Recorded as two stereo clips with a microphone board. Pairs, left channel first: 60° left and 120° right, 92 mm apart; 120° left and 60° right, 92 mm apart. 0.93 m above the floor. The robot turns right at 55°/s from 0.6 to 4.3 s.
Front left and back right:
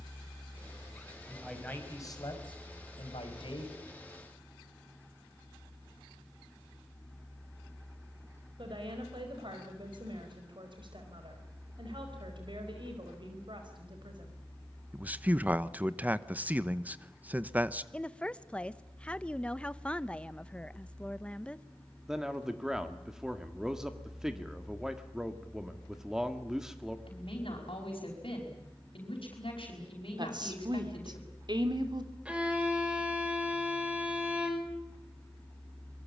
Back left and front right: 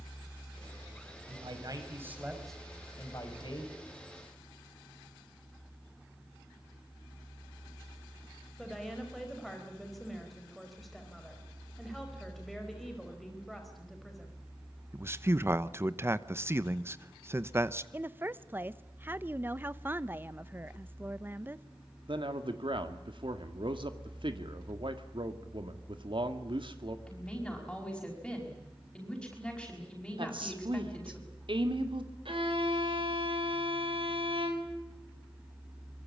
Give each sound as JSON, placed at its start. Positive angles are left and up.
{"t": 1.3, "sound": "a man speaking", "azimuth_deg": -35, "distance_m": 5.5}
{"t": 8.6, "sound": "a woman speaking", "azimuth_deg": -150, "distance_m": 4.5}
{"t": 14.9, "sound": "a man speaking", "azimuth_deg": -65, "distance_m": 0.9}
{"t": 17.9, "sound": "a woman speaking", "azimuth_deg": -10, "distance_m": 0.8}
{"t": 22.1, "sound": "a man speaking", "azimuth_deg": -35, "distance_m": 1.8}
{"t": 27.1, "sound": "a woman speaking", "azimuth_deg": 40, "distance_m": 5.0}
{"t": 30.2, "sound": "a woman speaking", "azimuth_deg": -85, "distance_m": 3.0}
{"t": 32.2, "sound": "a violin", "azimuth_deg": -40, "distance_m": 5.0}